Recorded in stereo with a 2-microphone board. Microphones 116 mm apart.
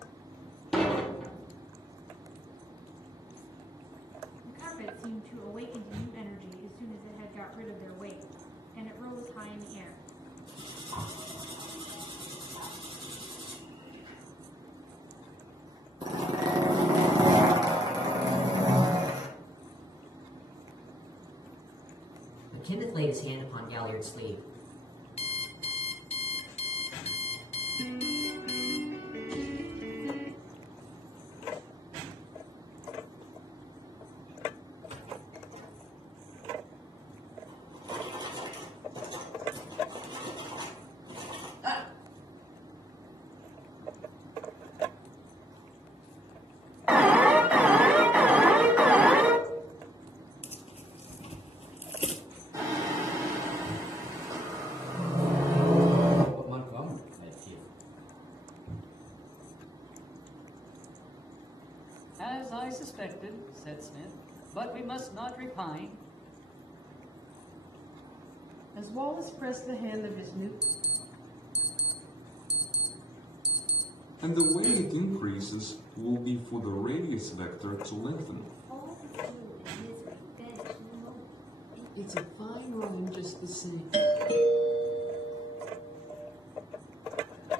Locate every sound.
0.7 s dishes clattering: 5° left (ahead or behind), 3.5 m
4.5 s a woman speaking: 10° left (ahead or behind), 1.9 m
10.5 s cutlery clinking: 45° right (ahead or behind), 4.5 m
16.0 s a zipper: 35° right (ahead or behind), 2.5 m
22.5 s a man speaking: 45° left (ahead or behind), 1.8 m
25.2 s an alarm clock: 70° left (ahead or behind), 1.5 m
27.8 s a piano: 20° right (ahead or behind), 1.6 m
29.3 s a pop: 10° left (ahead or behind), 0.8 m
34.9 s a squeak: 60° right (ahead or behind), 1.8 m
37.5 s a drawer: 40° right (ahead or behind), 2.5 m
41.6 s a shout: 25° right (ahead or behind), 1.7 m
46.9 s an alarm: 15° right (ahead or behind), 0.9 m
50.4 s tearing paper: 60° left (ahead or behind), 1.2 m
52.5 s singing: 25° right (ahead or behind), 3 m
56.4 s a man speaking: 65° right (ahead or behind), 3 m
62.2 s a man speaking: 5° left (ahead or behind), 1.2 m
68.8 s a woman speaking: 20° right (ahead or behind), 1.1 m
70.6 s an alarm: 30° left (ahead or behind), 1.0 m
74.2 s a man speaking: 45° left (ahead or behind), 2.0 m
78.7 s a woman speaking: 10° right (ahead or behind), 6 m
82.0 s a woman speaking: 40° left (ahead or behind), 1.9 m
83.9 s a doorbell: 45° right (ahead or behind), 3.5 m